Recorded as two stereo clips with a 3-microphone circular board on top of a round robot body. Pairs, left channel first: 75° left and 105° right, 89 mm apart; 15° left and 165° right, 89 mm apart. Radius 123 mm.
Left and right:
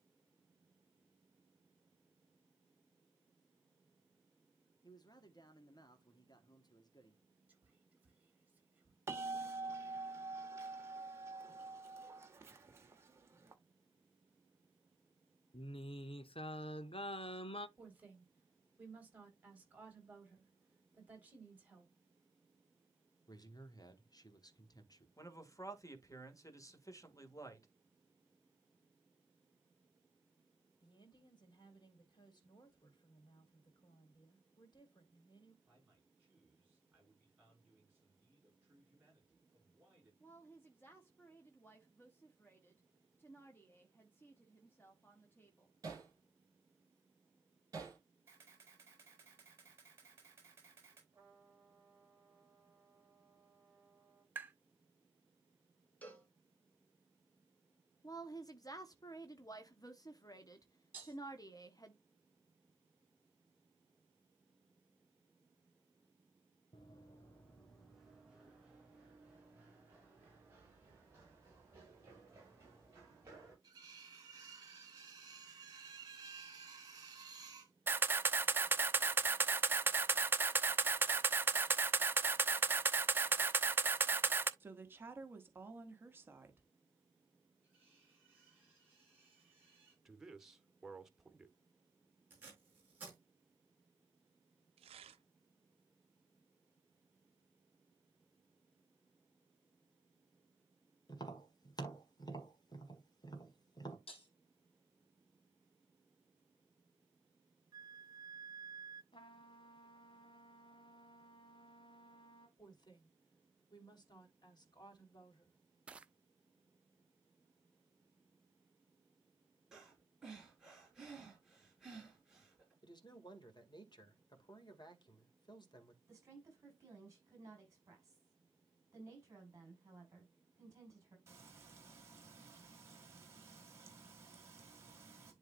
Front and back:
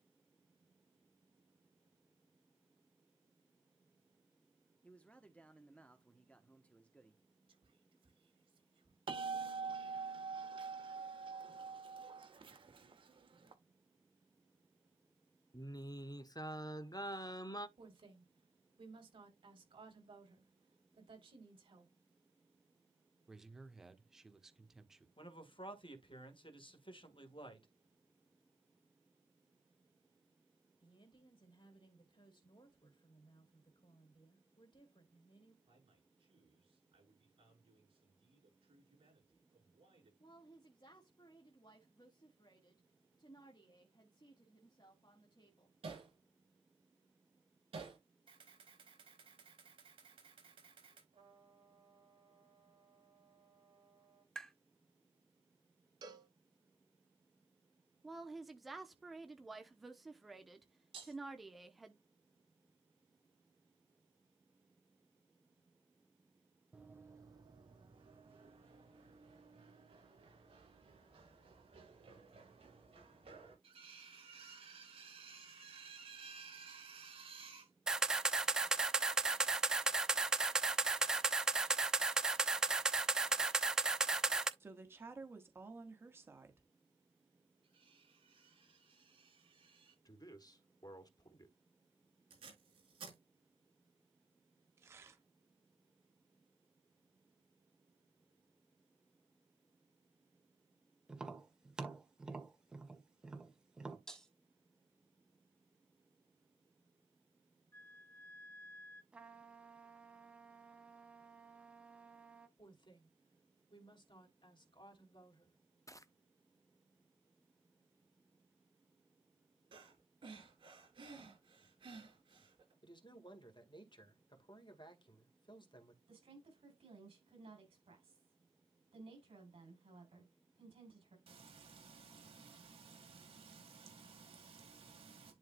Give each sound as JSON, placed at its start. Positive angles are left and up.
{"t": 4.8, "sound": "a man speaking", "azimuth_deg": 85, "distance_m": 1.2}
{"t": 7.5, "sound": "whispering", "azimuth_deg": -175, "distance_m": 3.5}
{"t": 9.1, "sound": "a bell", "azimuth_deg": -165, "distance_m": 1.5}
{"t": 15.5, "sound": "singing", "azimuth_deg": 60, "distance_m": 0.6}
{"t": 17.8, "sound": "a woman speaking", "azimuth_deg": -175, "distance_m": 3.5}
{"t": 23.3, "sound": "a man speaking", "azimuth_deg": 110, "distance_m": 1.5}
{"t": 25.2, "sound": "a man speaking", "azimuth_deg": 25, "distance_m": 1.8}
{"t": 30.8, "sound": "a woman speaking", "azimuth_deg": 45, "distance_m": 3.0}
{"t": 35.7, "sound": "a man speaking", "azimuth_deg": -175, "distance_m": 7.5}
{"t": 40.2, "sound": "a woman speaking", "azimuth_deg": 15, "distance_m": 1.6}
{"t": 45.8, "sound": "hammering", "azimuth_deg": -160, "distance_m": 7.0}
{"t": 48.3, "sound": "a camera shutter", "azimuth_deg": -165, "distance_m": 4.0}
{"t": 51.1, "sound": "a trumpet", "azimuth_deg": -170, "distance_m": 7.5}
{"t": 54.4, "sound": "tapping", "azimuth_deg": -65, "distance_m": 1.3}
{"t": 56.0, "sound": "a cowbell", "azimuth_deg": 150, "distance_m": 1.1}
{"t": 58.0, "sound": "a woman speaking", "azimuth_deg": 105, "distance_m": 1.0}
{"t": 60.9, "sound": "breaking glass", "azimuth_deg": -175, "distance_m": 6.0}
{"t": 66.7, "sound": "running footsteps", "azimuth_deg": 115, "distance_m": 1.1}
{"t": 73.6, "sound": "cutlery clinking", "azimuth_deg": -155, "distance_m": 3.5}
{"t": 77.9, "sound": "a camera shutter", "azimuth_deg": -95, "distance_m": 1.0}
{"t": 84.6, "sound": "a woman speaking", "azimuth_deg": -140, "distance_m": 1.4}
{"t": 87.6, "sound": "cutlery clinking", "azimuth_deg": -175, "distance_m": 6.5}
{"t": 90.0, "sound": "a man speaking", "azimuth_deg": -20, "distance_m": 1.2}
{"t": 92.3, "sound": "tape being pulled", "azimuth_deg": -175, "distance_m": 6.0}
{"t": 94.8, "sound": "tearing paper", "azimuth_deg": -100, "distance_m": 0.7}
{"t": 101.1, "sound": "tapping", "azimuth_deg": 115, "distance_m": 1.8}
{"t": 104.1, "sound": "breaking glass", "azimuth_deg": 100, "distance_m": 2.0}
{"t": 107.7, "sound": "a flute", "azimuth_deg": -50, "distance_m": 0.6}
{"t": 109.1, "sound": "a trumpet", "azimuth_deg": 120, "distance_m": 0.6}
{"t": 112.6, "sound": "a woman speaking", "azimuth_deg": 40, "distance_m": 3.0}
{"t": 115.9, "sound": "crushing", "azimuth_deg": -30, "distance_m": 0.7}
{"t": 119.7, "sound": "breathing", "azimuth_deg": 170, "distance_m": 4.5}
{"t": 122.8, "sound": "a man speaking", "azimuth_deg": 45, "distance_m": 1.9}
{"t": 126.1, "sound": "a woman speaking", "azimuth_deg": -160, "distance_m": 6.0}
{"t": 131.3, "sound": "frying", "azimuth_deg": -165, "distance_m": 1.9}